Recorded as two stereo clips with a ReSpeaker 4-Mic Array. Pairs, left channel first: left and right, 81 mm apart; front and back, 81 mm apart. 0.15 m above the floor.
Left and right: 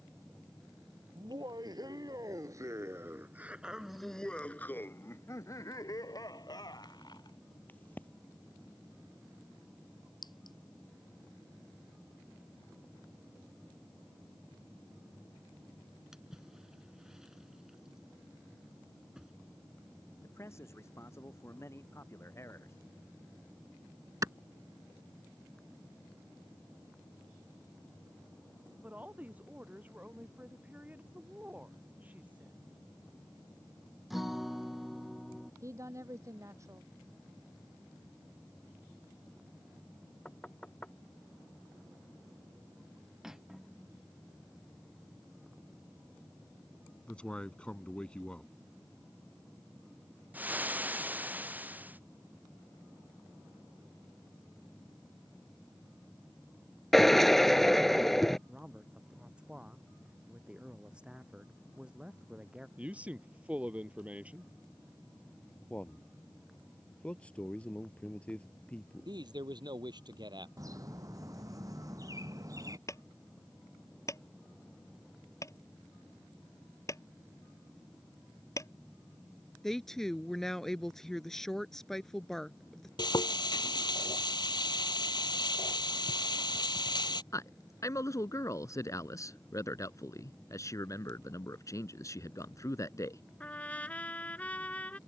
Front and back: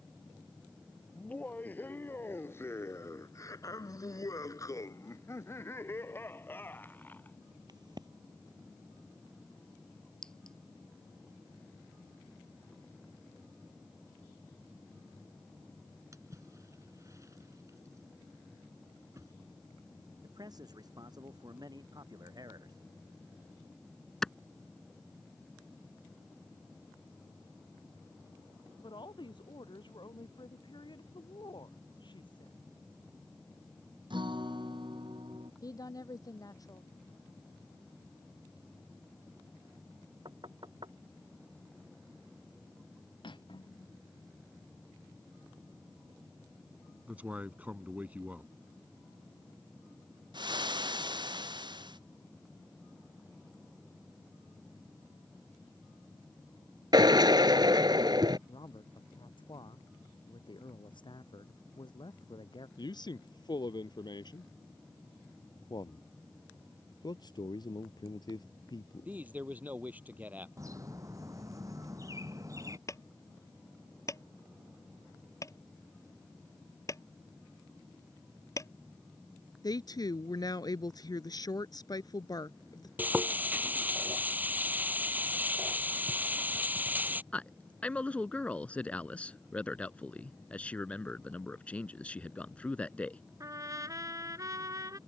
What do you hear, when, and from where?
1.1 s laughter: 70° right; by 7.4 s 65° left
7.7 s a crack: 155° left
10.2 s a clink: 80° left
16.1 s a splash: 170° right
20.2 s a man speaking: 145° left
24.2 s a clap: 80° right
28.8 s a woman speaking: 20° right
34.1 s a guitar: straight behind
35.6 s a woman speaking: 40° right
40.2 s knocking: 170° left
43.2 s cutlery clinking: 5° right
47.1 s a man speaking: 145° left
50.3 s frying: 160° right
56.9 s a drill: 175° left
58.5 s a man speaking: 15° right
62.8 s a man speaking: 20° right
65.7 s a man speaking: 15° left
69.0 s a man speaking: 110° right
70.6 s a bird: 135° right
72.9 s a clunk: 45° left
79.6 s a woman speaking: 5° left
83.0 s frying: 110° left
87.3 s a man speaking: 65° left
93.4 s a trumpet: 155° left